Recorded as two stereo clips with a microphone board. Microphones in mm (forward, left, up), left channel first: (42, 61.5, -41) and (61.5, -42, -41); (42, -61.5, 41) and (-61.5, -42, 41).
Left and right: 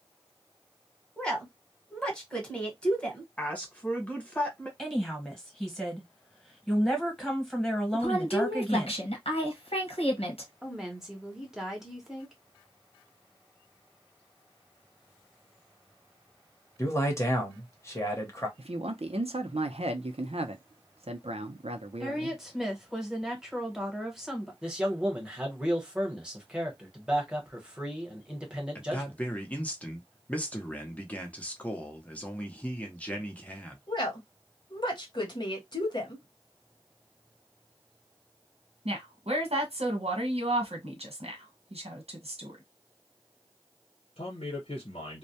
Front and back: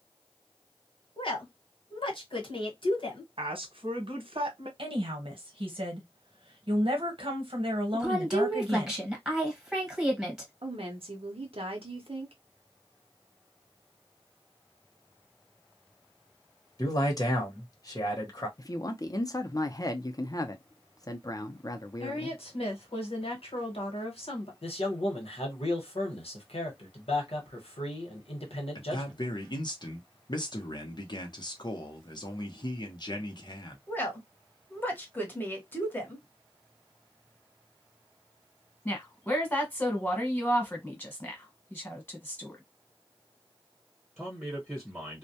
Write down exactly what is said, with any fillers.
Well, much good may it do them. Ask for a good fat man. Anyhow, miss, he said, you'll never come from there alone in the dark again. On due reflection, I frankly admit. Oh, Mamsie, will he die, do you think? Do lie down, she added. If you want the inside of my head, you can have it, said Brown, rather wearily. Harriet Smith was the natural daughter of somebody. This young woman had real firmness of character to back up her free and independent At judgment. At that very instant, Mister Wren began to scold as only he and Jenny can. Well, much good may it do them. Now, where's that soda water you offered me just now? He shouted to the steward. Tom made up his mind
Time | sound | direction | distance
1.2 | a woman speaking | 20° left | 1.2 m
3.4 | a woman speaking | 175° left | 1.1 m
4.8 | a woman speaking | 175° right | 1.1 m
7.9 | a woman speaking | 85° left | 1.2 m
10.6 | a woman speaking | 165° right | 0.7 m
16.8 | a man speaking | 40° left | 1.0 m
18.6 | a man speaking | 70° right | 0.5 m
22.0 | a woman speaking | 5° left | 1.1 m
24.6 | a man speaking | 5° left | 1.1 m
28.8 | a man speaking | 25° left | 0.7 m
33.9 | a woman speaking | 60° left | 1.0 m
38.9 | a woman speaking | 80° right | 1.1 m
44.2 | a man speaking | 80° left | 1.1 m